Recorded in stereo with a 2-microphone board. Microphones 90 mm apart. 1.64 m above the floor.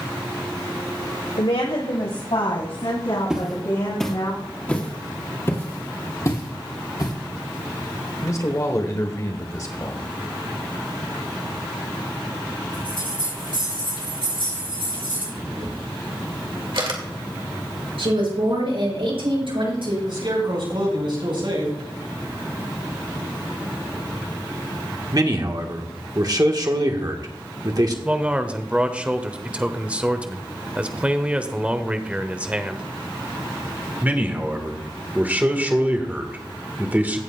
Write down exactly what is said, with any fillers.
The man had been a spy sent out by the band now. Mister Waller intervened with this call. She was born in eighteen twenty-two. The Scarecrow's clothing is still safe. Many, however, were so sorely hurt that they long arms and broad shoulders betokened the swordsman, as plainly as the long rapier in his hand. Many, however, were so sorely hurt that they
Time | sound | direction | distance
1.4 | a woman speaking | 80° left | 1.0 m
3.3 | footsteps | 10° right (ahead or behind) | 2.5 m
8.2 | a man speaking | 40° left (ahead or behind) | 1.1 m
12.7 | a bell | 75° left (ahead or behind) | 5.5 m
15.3 | a camera shutter | 75° right (ahead or behind) | 2 m
18.0 | a woman speaking | 85° right | 7 m
20.1 | a man speaking | 65° right (ahead or behind) | 5 m
25.1 | a man speaking | 45° right (ahead or behind) | 1.3 m
28.1 | a man speaking | 15° right (ahead or behind) | 0.7 m
34.0 | a man speaking | 20° right (ahead or behind) | 1.5 m